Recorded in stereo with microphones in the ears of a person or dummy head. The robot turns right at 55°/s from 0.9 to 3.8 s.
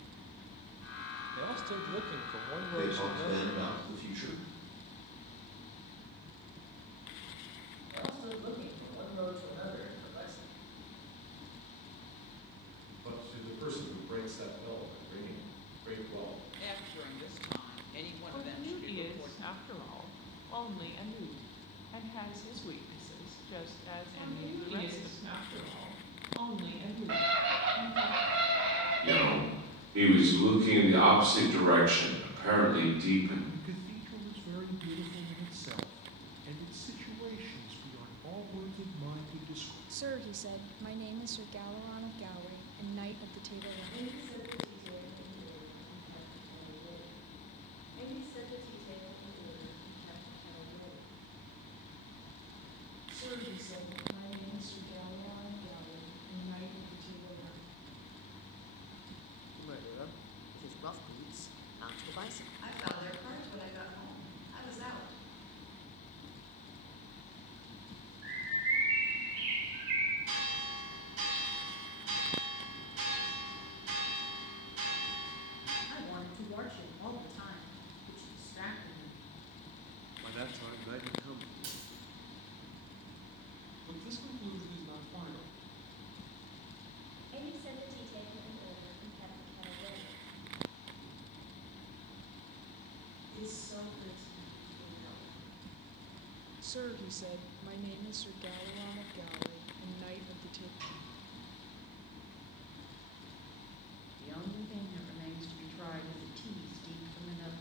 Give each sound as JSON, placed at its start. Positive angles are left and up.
{"t": 1.4, "sound": "a man speaking", "azimuth_deg": -65, "distance_m": 0.9}
{"t": 2.8, "sound": "a man speaking", "azimuth_deg": 180, "distance_m": 3.0}
{"t": 7.9, "sound": "a man speaking", "side_deg": -65, "distance_m": 4.0}
{"t": 13.0, "sound": "a man speaking", "side_deg": -70, "distance_m": 5.0}
{"t": 16.6, "sound": "a woman speaking", "side_deg": 55, "distance_m": 0.9}
{"t": 18.3, "sound": "a woman speaking", "side_deg": 15, "distance_m": 0.7}
{"t": 24.2, "sound": "a woman speaking", "side_deg": -25, "distance_m": 1.7}
{"t": 27.1, "sound": "a scream", "side_deg": -70, "distance_m": 2.5}
{"t": 29.0, "sound": "a man speaking", "side_deg": -70, "distance_m": 5.0}
{"t": 33.5, "sound": "a man speaking", "side_deg": -40, "distance_m": 0.6}
{"t": 39.9, "sound": "a woman speaking", "side_deg": -60, "distance_m": 0.5}
{"t": 43.9, "sound": "a woman speaking", "side_deg": -60, "distance_m": 2.5}
{"t": 47.9, "sound": "a woman speaking", "side_deg": 75, "distance_m": 4.0}
{"t": 53.1, "sound": "a woman speaking", "side_deg": -80, "distance_m": 3.5}
{"t": 59.6, "sound": "a woman speaking", "side_deg": 75, "distance_m": 0.8}
{"t": 62.6, "sound": "a woman speaking", "side_deg": 85, "distance_m": 4.5}
{"t": 68.2, "sound": "a bird", "side_deg": -70, "distance_m": 5.0}
{"t": 70.2, "sound": "a bell", "side_deg": -80, "distance_m": 4.5}
{"t": 75.9, "sound": "a woman speaking", "side_deg": 65, "distance_m": 1.4}
{"t": 80.2, "sound": "a man speaking", "side_deg": -60, "distance_m": 0.7}
{"t": 81.6, "sound": "a dropped coin", "side_deg": -60, "distance_m": 2.5}
{"t": 83.8, "sound": "a man speaking", "side_deg": -40, "distance_m": 1.6}
{"t": 87.3, "sound": "a woman speaking", "side_deg": -35, "distance_m": 1.9}
{"t": 93.3, "sound": "a woman speaking", "side_deg": -65, "distance_m": 4.0}
{"t": 96.6, "sound": "a woman speaking", "side_deg": -45, "distance_m": 0.6}
{"t": 100.8, "sound": "a snare drum", "side_deg": -75, "distance_m": 4.5}
{"t": 104.2, "sound": "a woman speaking", "side_deg": 10, "distance_m": 1.8}